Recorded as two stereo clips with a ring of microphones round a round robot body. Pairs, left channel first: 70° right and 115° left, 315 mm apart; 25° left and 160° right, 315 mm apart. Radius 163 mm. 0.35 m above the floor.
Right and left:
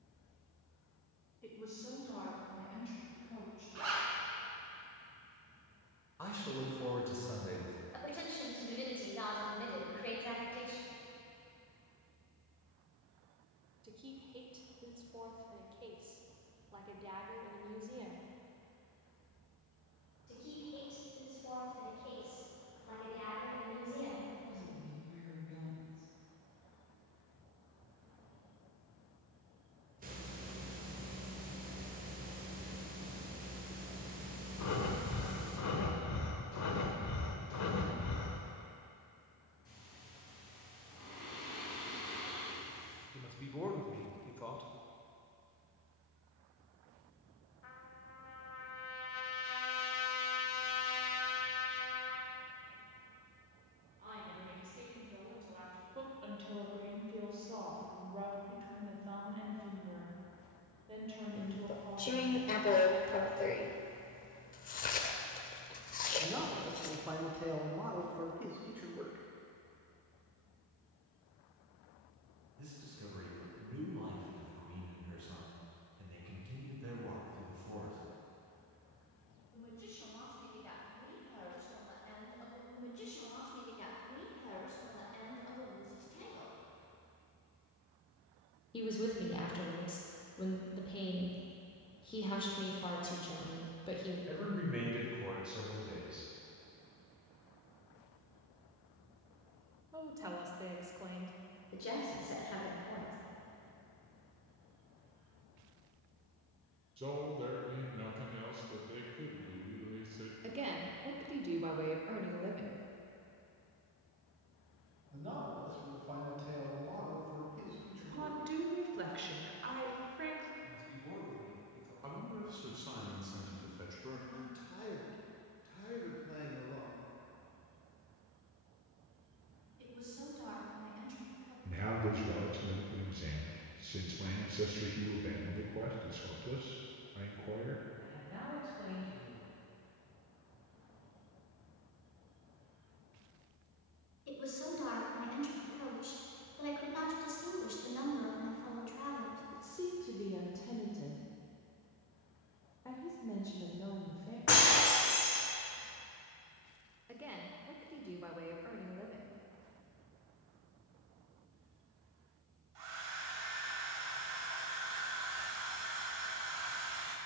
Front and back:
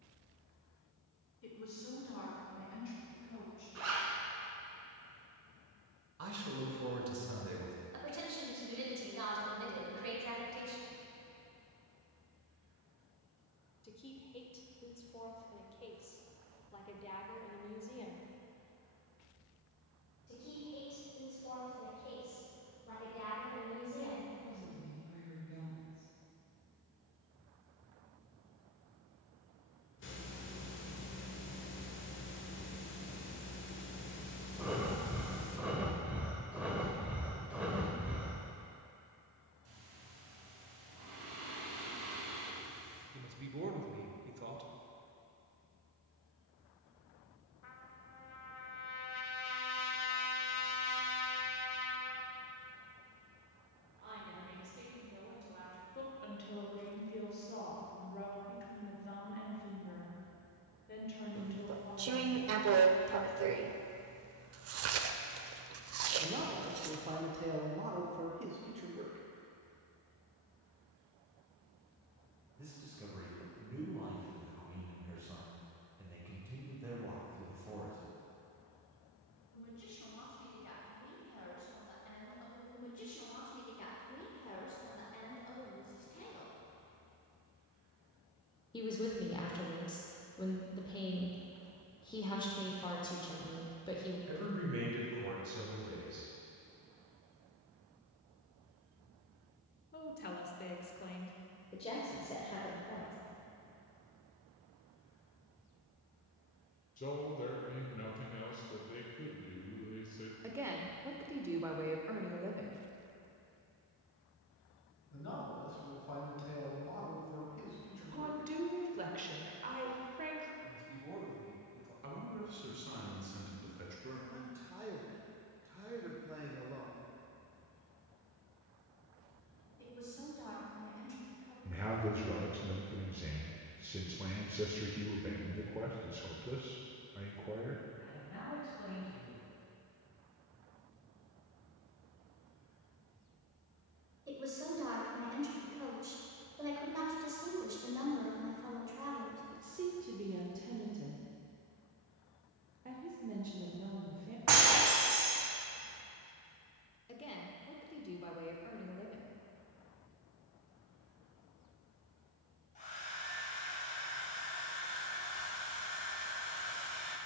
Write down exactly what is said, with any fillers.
It was so dark when I entered the coach. I shall look forward to Sunday with... The potential humidity data omitted creates agitation. To keep hate henceforth in a case, like a dagger in a museum. To keep hate henceforth in a case, like a dagger in a museum. Presently, I heard guns. He must be bored with me, he thought. I never make escape from Bill until after... Cook until a grain feels soft when rubbed between the thumb and finger. Then turn into a fondant. Chewing Applewood, Part three. The novelist will find the tale a model for his future work. This discovery put new life into the queen and her son, and they continued their walk through the forest. The magician wants me to get green hairs from the end of a... The magician wants me to get green hairs from the end of a woozy's tail. He was with me afterwards, when the pain... He hushed me far too gently, but he... Edward remained at court several days. Oh, tell us, they exclaimed. The Jacksons at Hampton Point. So there being nothing else that they could do, they said... Again, what could he do by way of earning a living? The novelist will find the tale a model for his future work. Upon due reflection, I frank... He must be bored with me, he thought. I wonder if Sir Simon sent him to fetch Bertie. I'm tired. Tired of playing alone. It was so dark when I entered the coach. And have those relics never been examined? Since my ancestor Hugh abandoned the quest, it's hopeless? I inquired. I have now explained to you. It was so dark when I entered the coach that I could not distinguish the number of my fellow travelers. It seemed to be untenanted. At his mention of knowing the family... Again, what could he do by way of earning a living?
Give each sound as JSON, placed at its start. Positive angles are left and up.
{"t": 1.4, "sound": "a woman speaking", "azimuth_deg": 10, "distance_m": 1.1}
{"t": 3.8, "sound": "a zipper", "azimuth_deg": 160, "distance_m": 1.8}
{"t": 6.2, "sound": "a man speaking", "azimuth_deg": -145, "distance_m": 1.5}
{"t": 7.9, "sound": "a woman speaking", "azimuth_deg": -150, "distance_m": 1.8}
{"t": 13.8, "sound": "a woman speaking", "azimuth_deg": 65, "distance_m": 0.9}
{"t": 20.3, "sound": "a woman speaking", "azimuth_deg": -25, "distance_m": 1.9}
{"t": 24.4, "sound": "a woman speaking", "azimuth_deg": -20, "distance_m": 2.0}
{"t": 30.0, "sound": "a hiss", "azimuth_deg": 60, "distance_m": 0.9}
{"t": 34.6, "sound": "breathing", "azimuth_deg": -75, "distance_m": 0.8}
{"t": 39.6, "sound": "breathing", "azimuth_deg": -145, "distance_m": 2.5}
{"t": 43.1, "sound": "a man speaking", "azimuth_deg": -150, "distance_m": 0.9}
{"t": 47.6, "sound": "a trumpet", "azimuth_deg": -20, "distance_m": 0.7}
{"t": 54.0, "sound": "a woman speaking", "azimuth_deg": 165, "distance_m": 1.2}
{"t": 56.0, "sound": "a woman speaking", "azimuth_deg": 50, "distance_m": 1.6}
{"t": 61.4, "sound": "chewing", "azimuth_deg": -125, "distance_m": 0.5}
{"t": 66.2, "sound": "a man speaking", "azimuth_deg": -175, "distance_m": 0.8}
{"t": 72.6, "sound": "a man speaking", "azimuth_deg": 125, "distance_m": 2.0}
{"t": 79.5, "sound": "a woman speaking", "azimuth_deg": 15, "distance_m": 2.5}
{"t": 82.7, "sound": "a woman speaking", "azimuth_deg": -20, "distance_m": 1.2}
{"t": 88.7, "sound": "a woman speaking", "azimuth_deg": -25, "distance_m": 0.9}
{"t": 94.3, "sound": "a man speaking", "azimuth_deg": -160, "distance_m": 1.9}
{"t": 99.9, "sound": "a woman speaking", "azimuth_deg": 40, "distance_m": 0.9}
{"t": 101.7, "sound": "a woman speaking", "azimuth_deg": -40, "distance_m": 1.1}
{"t": 107.0, "sound": "a man speaking", "azimuth_deg": 60, "distance_m": 0.9}
{"t": 110.4, "sound": "a woman speaking", "azimuth_deg": 135, "distance_m": 0.8}
{"t": 115.1, "sound": "a man speaking", "azimuth_deg": 45, "distance_m": 2.0}
{"t": 118.0, "sound": "a woman speaking", "azimuth_deg": 150, "distance_m": 1.1}
{"t": 120.6, "sound": "a man speaking", "azimuth_deg": -80, "distance_m": 2.5}
{"t": 122.0, "sound": "a man speaking", "azimuth_deg": 180, "distance_m": 1.2}
{"t": 124.3, "sound": "a man speaking", "azimuth_deg": -85, "distance_m": 0.9}
{"t": 129.8, "sound": "a woman speaking", "azimuth_deg": 100, "distance_m": 2.0}
{"t": 131.7, "sound": "a man speaking", "azimuth_deg": 125, "distance_m": 0.9}
{"t": 138.0, "sound": "a man speaking", "azimuth_deg": 45, "distance_m": 2.0}
{"t": 144.3, "sound": "a woman speaking", "azimuth_deg": -80, "distance_m": 1.5}
{"t": 149.5, "sound": "a woman speaking", "azimuth_deg": -135, "distance_m": 0.9}
{"t": 154.5, "sound": "breaking glass", "azimuth_deg": -125, "distance_m": 1.7}
{"t": 157.1, "sound": "a woman speaking", "azimuth_deg": 40, "distance_m": 0.9}
{"t": 162.8, "sound": "a hair dryer", "azimuth_deg": 90, "distance_m": 1.0}